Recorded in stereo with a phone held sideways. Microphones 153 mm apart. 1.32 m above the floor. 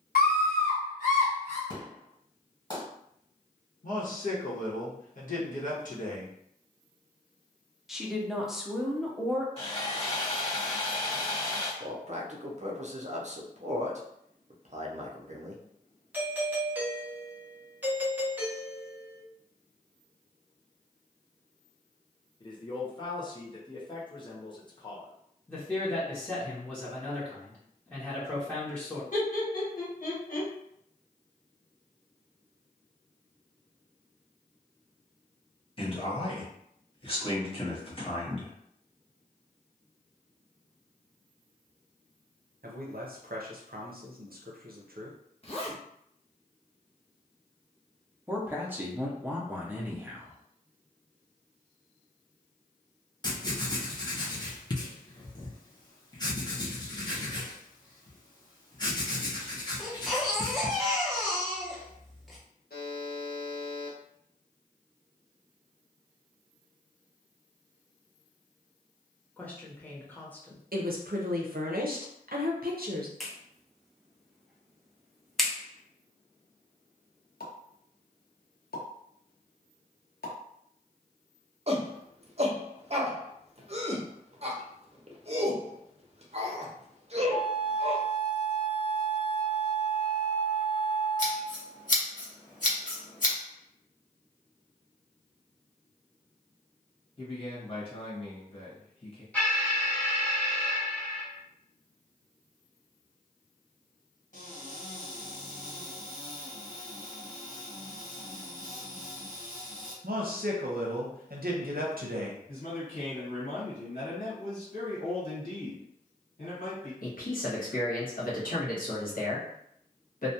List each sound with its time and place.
0.1 s a scream: 80° left, 0.9 m; by 1.6 s 45° left (ahead or behind), 1.1 m
1.7 s an explosion: 30° left (ahead or behind), 1.6 m
3.8 s a man speaking: 60° left (ahead or behind), 0.9 m
7.9 s a woman speaking: centre (ahead or behind), 0.6 m
9.6 s sawing: 40° left (ahead or behind), 1.3 m
11.8 s a man speaking: 50° right (ahead or behind), 0.6 m
16.1 s a doorbell: 10° right (ahead or behind), 0.7 m
22.4 s a man speaking: 30° left (ahead or behind), 0.8 m
25.5 s a man speaking: 15° left (ahead or behind), 0.8 m
29.1 s laughter: 65° left (ahead or behind), 1.2 m
35.8 s a man speaking: 35° left (ahead or behind), 1.0 m
42.6 s a man speaking: 75° right (ahead or behind), 0.6 m
45.4 s a zipper: 40° left (ahead or behind), 0.6 m
48.3 s a man speaking: 15° right (ahead or behind), 0.5 m
53.2 s writing: 30° left (ahead or behind), 0.7 m
59.8 s a baby crying: centre (ahead or behind), 0.8 m
62.7 s a buzzer: 85° left, 0.9 m
69.4 s a woman speaking: 10° left (ahead or behind), 0.8 m
70.7 s a woman speaking: 75° right (ahead or behind), 0.6 m
73.2 s a clap: centre (ahead or behind), 0.6 m
77.4 s a pop: 85° left, 0.7 m
81.7 s a shout: 45° right (ahead or behind), 0.6 m
87.3 s a flute: 40° left (ahead or behind), 0.7 m
91.2 s scissors: 60° left (ahead or behind), 0.9 m
97.2 s a man speaking: 40° left (ahead or behind), 1.2 m
99.3 s an alarm: 5° left (ahead or behind), 1.1 m
104.3 s a cupboard door: 60° left (ahead or behind), 1.3 m
110.0 s a man speaking: 75° right (ahead or behind), 0.7 m
112.5 s a man speaking: 65° left (ahead or behind), 1.2 m
117.0 s a man speaking: 65° left (ahead or behind), 1.0 m